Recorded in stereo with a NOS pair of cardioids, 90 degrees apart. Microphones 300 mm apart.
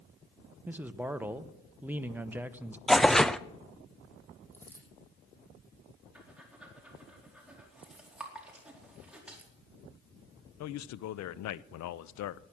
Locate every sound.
0.7 s a man speaking: 5° right, 1.0 m
2.9 s tearing paper: straight ahead, 0.5 m
4.5 s a dropped coin: 5° left, 6 m
6.2 s breathing: 5° right, 4.5 m
10.6 s a man speaking: 65° left, 0.7 m